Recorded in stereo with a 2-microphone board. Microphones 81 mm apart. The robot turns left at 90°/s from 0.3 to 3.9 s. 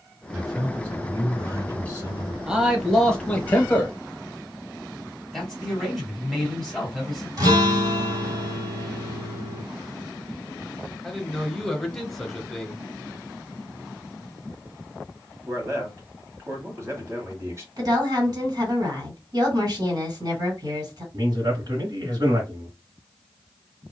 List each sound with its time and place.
0.3 s a man speaking: 160° right, 1.8 m; by 2.4 s 15° left, 1.8 m
2.5 s a man speaking: 10° right (ahead or behind), 0.9 m; by 3.9 s 20° left (ahead or behind), 0.9 m
5.3 s a man speaking: centre (ahead or behind), 2 m
7.4 s a guitar: 40° right (ahead or behind), 2 m
11.0 s a man speaking: 5° left (ahead or behind), 0.9 m
15.5 s a man speaking: 35° right (ahead or behind), 1.6 m
17.8 s a woman speaking: 45° right (ahead or behind), 2 m
21.1 s a man speaking: 45° right (ahead or behind), 1.5 m